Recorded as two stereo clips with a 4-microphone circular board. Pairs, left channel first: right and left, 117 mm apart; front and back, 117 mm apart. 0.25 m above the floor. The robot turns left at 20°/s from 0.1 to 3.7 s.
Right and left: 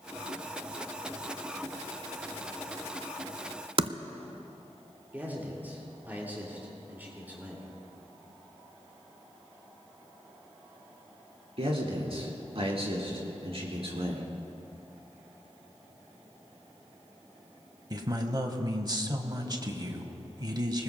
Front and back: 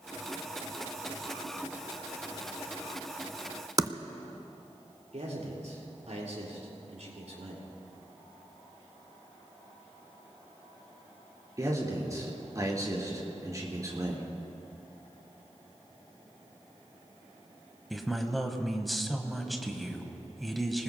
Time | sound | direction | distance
3.8 | typing on a keyboard | 125° left | 0.5 m
5.1 | a man speaking | 165° left | 5 m
11.6 | a man speaking | 120° left | 4 m
17.9 | a man speaking | 90° left | 1.3 m